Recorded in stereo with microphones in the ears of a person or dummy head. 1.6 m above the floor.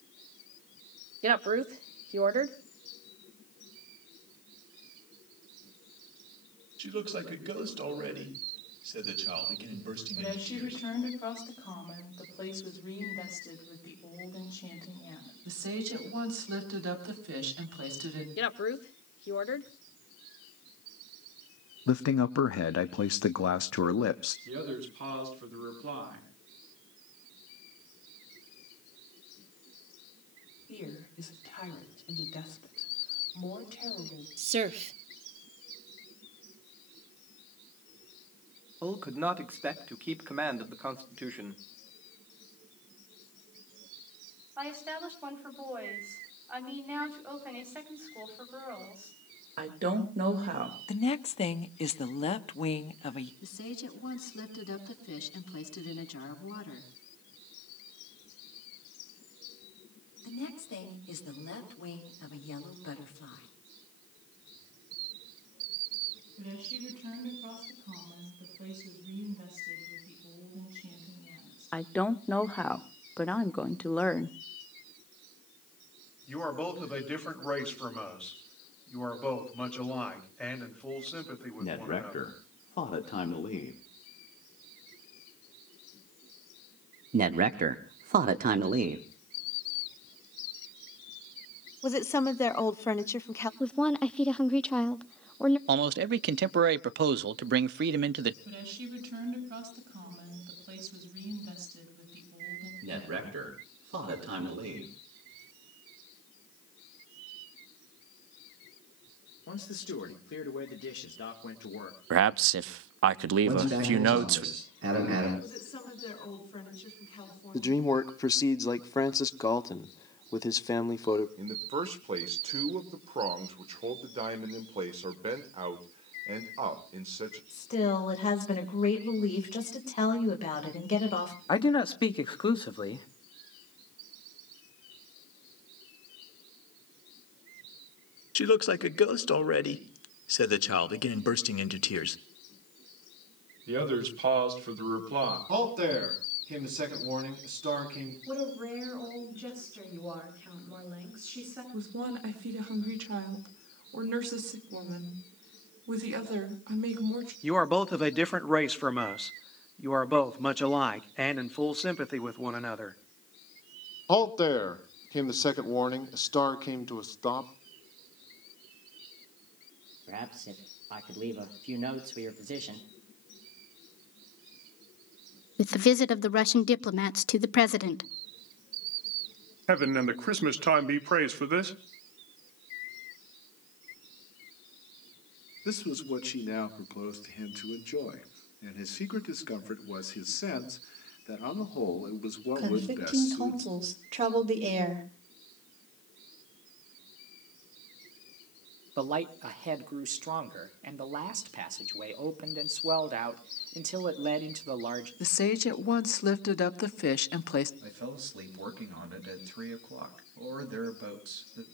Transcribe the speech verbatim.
Get up, Ruth, he ordered. She looks like a ghost already, said the child again, bursting into tears. But as she returned across the common, the place was reinvested with the old enchanting Anna. The sage at once lifted up the fish and placed it in... Get up, Ruth, he ordered. Lifting up her head, I placed the glass to her lips. The others paused for the reply. Fear is a tyrant and a despot, more terrible... Surf. Hull could not expect to keep command of the Constitution. I established one for boys. I mean now to open a second school for girls. I don't know how. The next thing is the left wing of a... The sage at once lifted up the fish and placed it in a jar of water. The next thing is the left wing of a yellow butterfly. But as she returned across the common, the place was reinvested with the old enchanting Annas. I don't know how, but I'm going to learn. You are both of a different race from us. You are both much alike and in full sympathy with Ned one Rector another. Thought it time to leave. Ned Rector thought it time to leave. Was it some of their old furniture from Cal? With one, I feed a hungry child. Or no Almost every contemporary proposal to bring freedom into the... But as she returned across the common, the place was reinvested with the old... Ned Rector thought it time to leave. Once the steward cleared away the dishes, Doc went to work. Perhaps if I could leave When's a few notes with... Adam, Adam. Was it some of their old furniture from California? The dream work proceeds like Francis Galton with his family photo. In the first place, two of the prongs which hold the diamond in place are bent out and up in such... Still, it has been a great relief just to tell you about it and get it off. I do not speak exclusively. She looks like a ghost already, said the child, again bursting into tears. The others paused for the reply. Halt there! Came the second warning. A star came. What a rare old jester you are, Count Marlanx, she said. With one, I feed a hungry child, or nurse a sick woman. With the other, I make more... You are both of a different race from us. You are both much alike, and in full sympathy with one another. Halt there! Came the second warning. A star came to a stop. Perhaps if I could leave a few notes for your physician. With the visit of the Russian diplomats to the president. Heaven and the Christmas time be praised for this. This was what she now proposed to him to enjoy, and his secret discomfort was his sense that on the whole it was what would best suit. Conflicting counsels troubled the air. The light ahead grew stronger, and the last passageway opened and swelled out until it led into the large... The sage at once lifted up the fish and placed... I fell asleep working on it at three o'clock, or thereabouts.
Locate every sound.
1.2 s a woman speaking: 40° right (ahead or behind), 0.7 m
6.8 s a man speaking: 55° right (ahead or behind), 4 m
10.2 s a woman speaking: 20° left (ahead or behind), 3 m
15.4 s a woman speaking: 80° right, 3.5 m
18.4 s a woman speaking: 65° left (ahead or behind), 1.0 m
21.9 s a man speaking: 85° left, 0.5 m
24.4 s a man speaking: 85° right, 6.5 m
30.7 s a woman speaking: 40° left (ahead or behind), 3.5 m
34.4 s a woman speaking: 35° right (ahead or behind), 0.7 m
38.8 s a man speaking: 10° right (ahead or behind), 1.1 m
44.6 s a woman speaking: 10° right (ahead or behind), 3.5 m
49.6 s a woman speaking: 45° right (ahead or behind), 2 m
50.9 s a woman speaking: 30° left (ahead or behind), 0.6 m
53.4 s a woman speaking: 85° left, 4.5 m
60.2 s a woman speaking: 80° left, 3 m
66.4 s a woman speaking: 40° right (ahead or behind), 6 m
71.7 s a woman speaking: 5° left (ahead or behind), 0.6 m
76.3 s a man speaking: 5° left (ahead or behind), 3 m
81.6 s a man speaking: 35° left (ahead or behind), 1.0 m
87.1 s a man speaking: 45° right (ahead or behind), 0.6 m
91.8 s a woman speaking: 20° left (ahead or behind), 0.6 m
93.6 s a woman speaking: 10° left (ahead or behind), 0.6 m
95.7 s a man speaking: 55° right (ahead or behind), 0.5 m
98.5 s a woman speaking: 60° right (ahead or behind), 7 m
102.8 s a man speaking: 85° right, 6.5 m
109.5 s a man speaking: 65° left (ahead or behind), 1.7 m
112.1 s a man speaking: 75° right (ahead or behind), 0.6 m
113.5 s a man speaking: 80° right, 5 m
115.4 s a woman speaking: 25° left (ahead or behind), 7 m
117.5 s a man speaking: 25° left (ahead or behind), 0.8 m
121.4 s a man speaking: 35° right (ahead or behind), 1.4 m
127.5 s a woman speaking: 40° left (ahead or behind), 1.9 m
131.5 s a man speaking: 25° left (ahead or behind), 0.7 m
138.3 s a man speaking: 80° left, 0.9 m
143.7 s a man speaking: 60° right (ahead or behind), 3.5 m
145.5 s a man speaking: 45° right (ahead or behind), 4 m
148.3 s a woman speaking: 15° right (ahead or behind), 8 m
151.7 s a woman speaking: 70° right (ahead or behind), 2.5 m
157.4 s a man speaking: centre (ahead or behind), 0.6 m
164.1 s a man speaking: 25° left (ahead or behind), 0.8 m
170.1 s a man speaking: 40° right (ahead or behind), 1.0 m
175.6 s a woman speaking: 60° left (ahead or behind), 0.5 m
179.7 s a man speaking: 55° right (ahead or behind), 0.8 m
185.7 s a man speaking: 55° left (ahead or behind), 1.4 m
192.6 s a woman speaking: 40° right (ahead or behind), 3 m
199.0 s a man speaking: 40° right (ahead or behind), 0.9 m
205.2 s a woman speaking: 55° left (ahead or behind), 0.7 m
207.8 s a man speaking: 75° right (ahead or behind), 2.5 m